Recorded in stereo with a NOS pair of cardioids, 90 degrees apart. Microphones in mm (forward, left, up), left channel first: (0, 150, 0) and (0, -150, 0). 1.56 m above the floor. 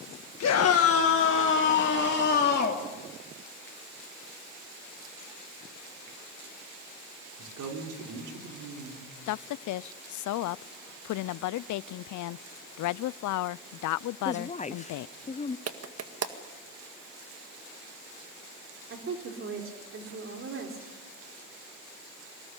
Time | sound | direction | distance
0.4 | a scream | 55° left | 1.4 m
7.4 | a woman speaking | 70° right | 5.5 m
9.3 | a woman speaking | 70° left | 0.5 m
14.2 | a woman speaking | 25° left | 0.7 m
15.7 | a clap | 50° right | 2.0 m
18.9 | a woman speaking | 40° right | 4.5 m